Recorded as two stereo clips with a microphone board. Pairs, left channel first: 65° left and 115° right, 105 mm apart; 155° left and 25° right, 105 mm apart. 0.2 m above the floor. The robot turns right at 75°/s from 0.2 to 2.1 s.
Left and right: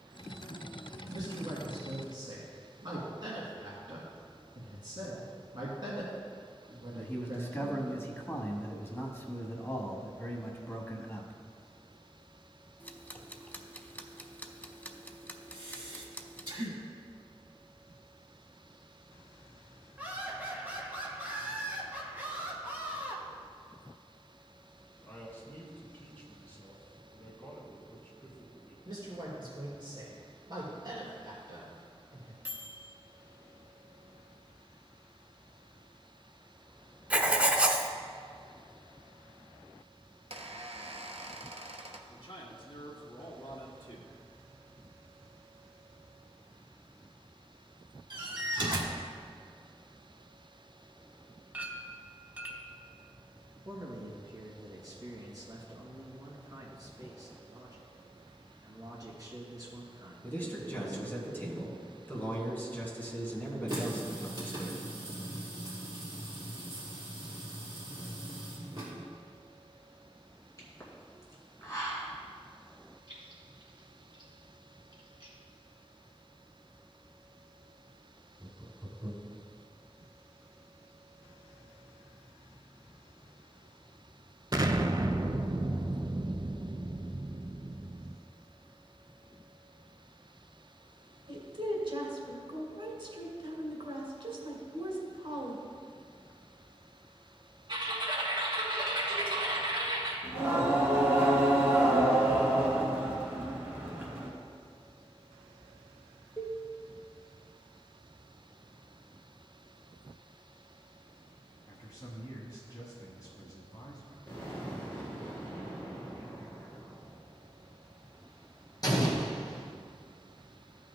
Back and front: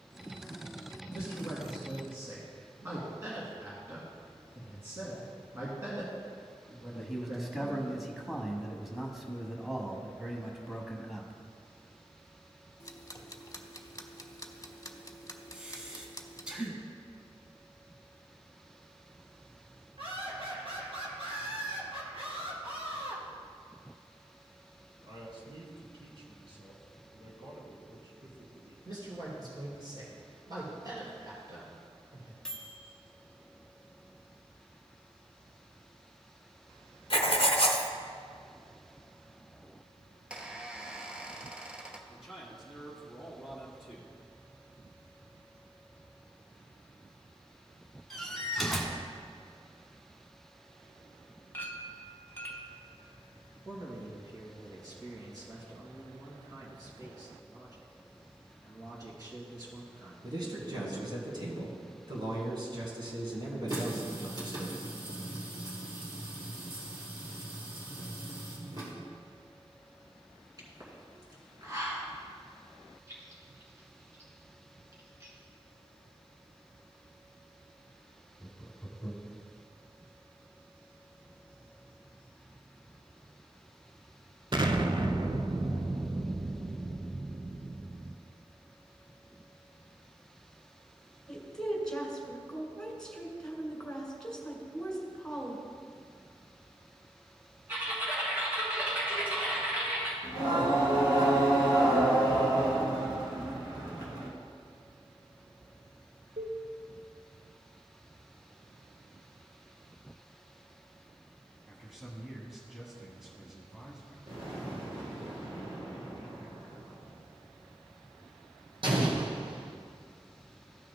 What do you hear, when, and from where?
1.1 s a man speaking: 155° right, 1.8 m; by 8.0 s 80° right, 1.8 m
7.0 s a man speaking: 60° left, 1.0 m
12.8 s ticking: 130° left, 0.5 m
15.5 s breathing: 100° right, 1.3 m
20.0 s laughter: 45° right, 2.5 m
25.0 s a man speaking: straight ahead, 2 m
28.9 s a man speaking: 70° right, 3.5 m
32.5 s a microwave: 135° right, 1.1 m
37.1 s writing: 170° left, 0.7 m
40.3 s a squeak: 100° right, 0.8 m
42.1 s a man speaking: 65° left, 1.4 m
48.1 s a door slam: 115° right, 1.5 m
51.5 s a clink: 165° right, 1.0 m
53.6 s a man speaking: 65° right, 3 m
60.2 s a man speaking: straight ahead, 2 m
63.7 s a running tap: 70° right, 3 m
70.6 s a pop: 15° left, 2.5 m
73.1 s keys jangling: 80° right, 1.9 m
78.4 s laughter: 125° right, 1.4 m
84.5 s an explosion: 65° right, 0.5 m
91.3 s a woman speaking: 120° right, 2 m
97.7 s typing on a keyboard: 90° right, 2.5 m
100.2 s singing: 50° right, 1.9 m
106.4 s a cowbell: straight ahead, 1.2 m
111.7 s a man speaking: 65° left, 1.2 m
114.3 s an explosion: 5° left, 3 m
118.8 s an explosion: 15° left, 1.4 m